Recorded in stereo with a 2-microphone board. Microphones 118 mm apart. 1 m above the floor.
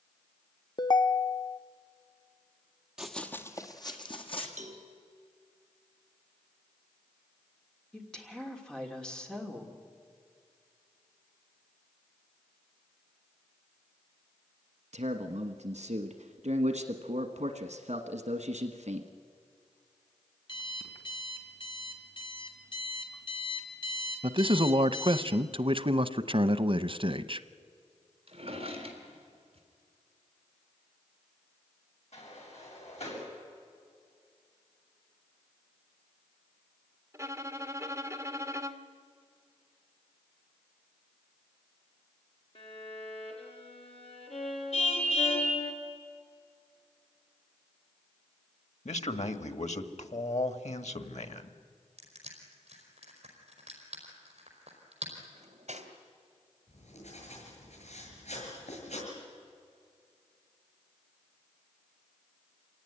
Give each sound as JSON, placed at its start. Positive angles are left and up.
{"t": 0.8, "sound": "a ringtone", "side_deg": 40, "distance_m": 0.5}
{"t": 3.0, "sound": "running footsteps", "side_deg": -5, "distance_m": 1.2}
{"t": 4.6, "sound": "a cowbell", "side_deg": -80, "distance_m": 4.0}
{"t": 7.9, "sound": "a woman speaking", "side_deg": 5, "distance_m": 3.0}
{"t": 14.9, "sound": "a man speaking", "side_deg": -70, "distance_m": 1.2}
{"t": 20.5, "sound": "an alarm clock", "side_deg": 45, "distance_m": 3.0}
{"t": 24.2, "sound": "a man speaking", "side_deg": -50, "distance_m": 0.7}
{"t": 28.3, "sound": "a drawer", "side_deg": -50, "distance_m": 3.5}
{"t": 32.1, "sound": "a sliding door", "side_deg": 65, "distance_m": 7.0}
{"t": 37.1, "sound": "a violin", "side_deg": -25, "distance_m": 1.3}
{"t": 42.5, "sound": "a violin", "side_deg": 50, "distance_m": 3.5}
{"t": 44.7, "sound": "a car horn", "side_deg": 75, "distance_m": 4.5}
{"t": 48.9, "sound": "a man speaking", "side_deg": 70, "distance_m": 1.4}
{"t": 52.0, "sound": "crushing", "side_deg": -55, "distance_m": 5.0}
{"t": 55.4, "sound": "cutlery clinking", "side_deg": -70, "distance_m": 2.5}
{"t": 56.7, "sound": "writing", "side_deg": 75, "distance_m": 8.0}